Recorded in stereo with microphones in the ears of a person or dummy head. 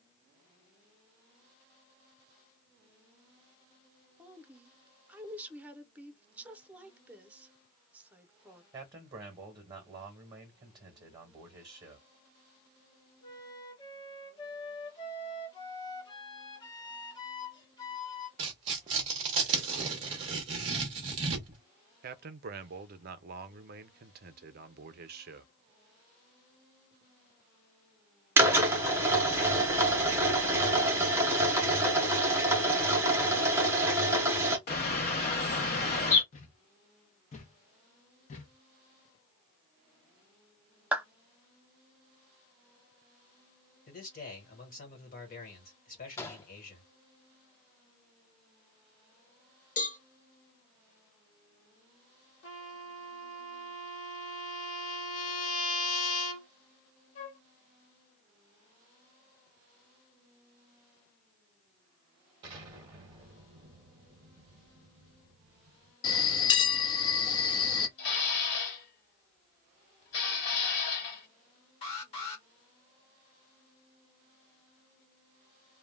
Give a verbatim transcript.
Bobby, I wish we had a beef just like this, sighed Fawn. Captain Bramble did not long remain contented on board his ship. Captain Bramble did not long remain contented on board his ship. To this day, among some of the barbarians, especially in Asia,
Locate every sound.
4.2 s a woman speaking: 10° right (ahead or behind), 0.8 m
8.7 s a man speaking: 25° right (ahead or behind), 1.0 m
13.2 s a flute: 25° left (ahead or behind), 0.8 m
18.4 s tearing paper: 25° right (ahead or behind), 0.6 m
22.0 s a man speaking: 45° right (ahead or behind), 0.5 m
28.4 s a drill: 15° right (ahead or behind), 0.8 m
34.7 s a bird: 45° left (ahead or behind), 0.8 m
36.3 s a thud: 35° left (ahead or behind), 0.7 m
40.9 s a clap: 5° right (ahead or behind), 0.6 m
43.9 s a man speaking: 40° left (ahead or behind), 1.4 m
46.2 s a gunshot: 15° left (ahead or behind), 0.7 m
49.8 s a cowbell: 35° left (ahead or behind), 0.8 m
52.4 s a trumpet: 70° left (ahead or behind), 1.0 m
57.1 s a flute: 35° left (ahead or behind), 0.7 m
62.4 s an explosion: 25° right (ahead or behind), 0.9 m
66.0 s a bell: 25° left (ahead or behind), 0.6 m
68.0 s dishes clattering: 60° left (ahead or behind), 1.4 m
71.8 s an alarm: 30° left (ahead or behind), 1.5 m